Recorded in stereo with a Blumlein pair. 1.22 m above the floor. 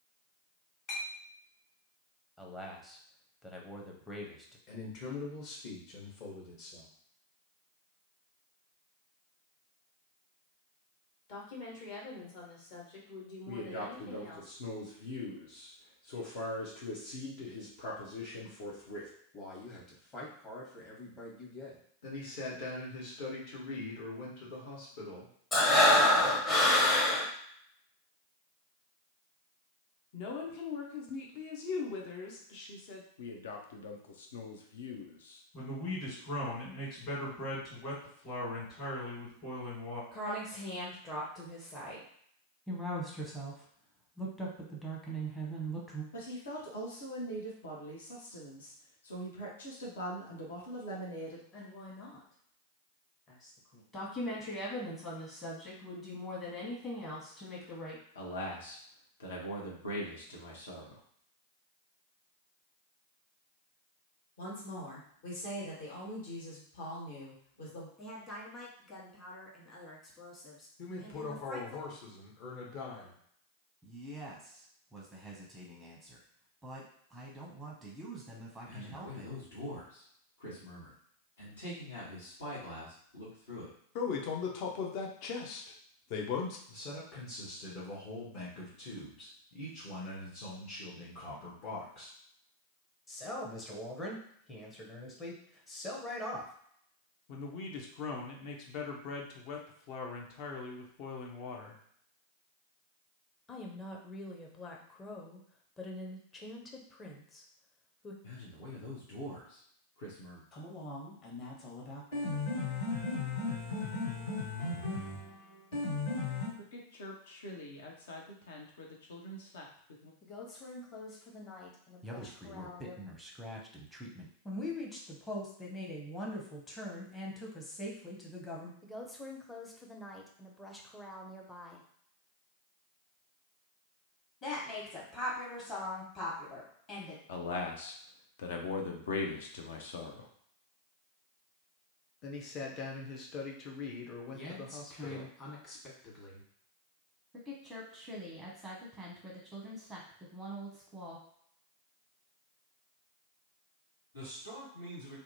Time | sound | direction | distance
0.9 | a clink | 30° left | 1.7 m
2.4 | a man speaking | 5° left | 0.7 m
4.7 | a man speaking | 40° left | 1.1 m
11.3 | a woman speaking | 45° left | 1.2 m
13.5 | a man speaking | 55° left | 0.8 m
19.3 | a man speaking | 30° left | 1.2 m
22.0 | a man speaking | 50° left | 1.3 m
25.5 | breathing | 15° left | 0.8 m
30.1 | a woman speaking | 45° left | 0.7 m
33.2 | a man speaking | 65° left | 0.5 m
35.5 | a man speaking | 30° left | 1.5 m
40.1 | a woman speaking | 30° left | 0.8 m
42.7 | a woman speaking | 5° left | 0.8 m
46.1 | a woman speaking | 65° left | 0.9 m
51.5 | a woman speaking | 30° left | 1.0 m
53.9 | a woman speaking | 20° left | 1.1 m
58.1 | a man speaking | 65° left | 1.0 m
64.4 | a woman speaking | 60° left | 1.5 m
68.0 | a woman speaking | 20° left | 1.2 m
70.8 | a man speaking | 40° left | 0.9 m
73.8 | a man speaking | 5° right | 0.7 m
78.7 | a man speaking | 65° left | 1.3 m
84.0 | a man speaking | 45° left | 0.6 m
86.7 | a man speaking | 45° left | 1.0 m
93.1 | a man speaking | 20° left | 0.8 m
97.3 | a man speaking | 45° left | 0.7 m
103.5 | a woman speaking | 15° left | 0.7 m
108.2 | a man speaking | 55° left | 0.8 m
110.5 | a woman speaking | 30° left | 1.1 m
112.1 | a piano | 60° left | 1.7 m
116.6 | a woman speaking | 60° left | 0.7 m
120.2 | a woman speaking | 25° left | 1.1 m
122.0 | a man speaking | 5° right | 0.7 m
124.5 | a woman speaking | 15° left | 0.9 m
128.8 | a woman speaking | 5° left | 0.6 m
134.4 | a woman speaking | 30° left | 1.3 m
137.3 | a man speaking | 60° left | 0.6 m
142.2 | a man speaking | 35° left | 0.7 m
144.3 | a man speaking | 25° left | 1.4 m
147.3 | a woman speaking | 10° right | 0.7 m
154.1 | a man speaking | 65° left | 1.8 m